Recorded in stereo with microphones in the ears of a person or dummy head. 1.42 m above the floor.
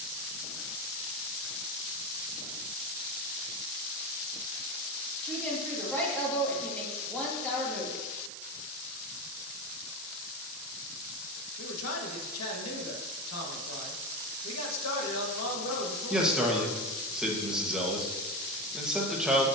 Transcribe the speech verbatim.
Shoot in through the right elbow as he makes one sour move. We were trying to get to Chattanooga, Tom replied. We got started on the wrong road. Yes, darling, said Missus Ellis, and set the child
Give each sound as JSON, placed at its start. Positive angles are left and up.
{"t": 5.2, "sound": "a woman speaking", "side_deg": 10, "distance_m": 2.0}
{"t": 11.6, "sound": "a man speaking", "side_deg": 90, "distance_m": 1.5}
{"t": 16.1, "sound": "a man speaking", "side_deg": -5, "distance_m": 1.3}